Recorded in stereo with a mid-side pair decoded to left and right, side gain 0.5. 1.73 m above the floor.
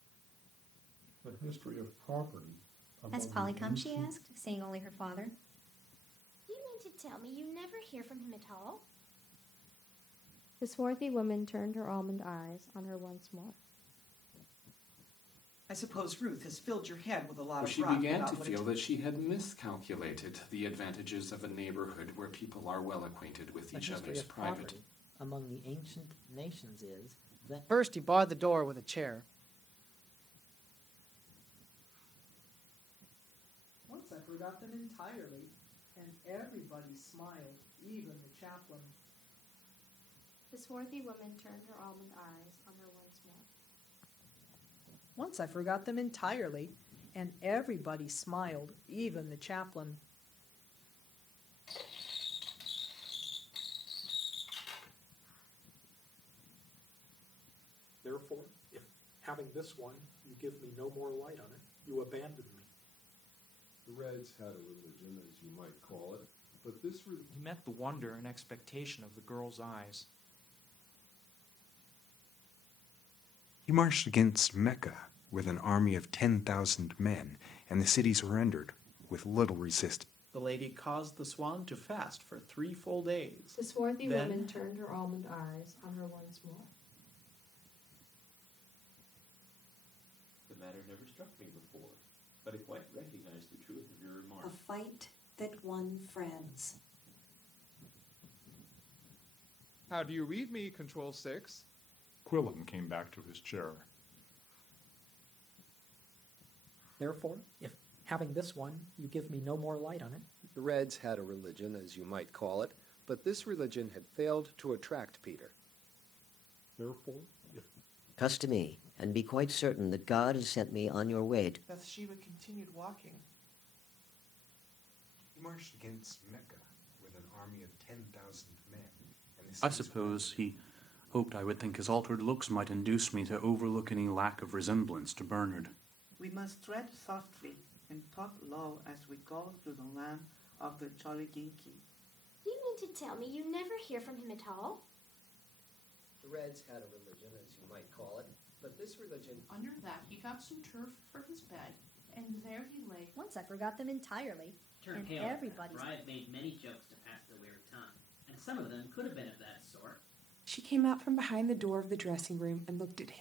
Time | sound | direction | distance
1.2 | a man speaking | 45° right | 2.5 m
3.1 | a woman speaking | 15° right | 2.5 m
6.5 | a woman speaking | 20° right | 2 m
10.6 | a woman speaking | 25° left | 0.6 m
15.7 | a man speaking | 30° left | 4 m
17.6 | a man speaking | 60° left | 2.5 m
23.7 | a man speaking | 15° left | 1.9 m
27.7 | a man speaking | 20° right | 0.5 m
33.9 | a woman speaking | 50° left | 3.5 m
40.5 | a woman speaking | 15° left | 5 m
45.2 | a woman speaking | 40° left | 1.1 m
51.7 | cutlery clinking | 50° left | 5 m
58.0 | a man speaking | straight ahead | 4.5 m
63.9 | a man speaking | 45° left | 2 m
67.3 | a man speaking | 5° left | 1.7 m
73.7 | a man speaking | 55° left | 0.5 m
80.3 | a man speaking | 20° right | 1.8 m
83.6 | a woman speaking | 40° left | 7 m
90.5 | a man speaking | 5° left | 3 m
94.4 | a woman speaking | 30° left | 6.5 m
99.9 | a woman speaking | 10° left | 0.7 m
102.3 | a man speaking | 40° left | 1.2 m
107.0 | a man speaking | 30° right | 0.9 m
110.6 | a man speaking | 50° right | 0.6 m
116.8 | a man speaking | 5° left | 1.2 m
118.2 | a man speaking | 60° left | 0.6 m
121.7 | a woman speaking | 25° right | 3.5 m
125.3 | a man speaking | 15° left | 5.5 m
129.6 | a man speaking | 35° right | 1.1 m
136.2 | a man speaking | 5° left | 5 m
142.4 | a woman speaking | 5° left | 4.5 m
146.2 | a man speaking | 20° left | 6 m
149.5 | a woman speaking | 15° left | 4.5 m
153.2 | a woman speaking | 15° right | 1.9 m
154.8 | a man speaking | 65° left | 3 m
160.5 | a woman speaking | 30° right | 1.4 m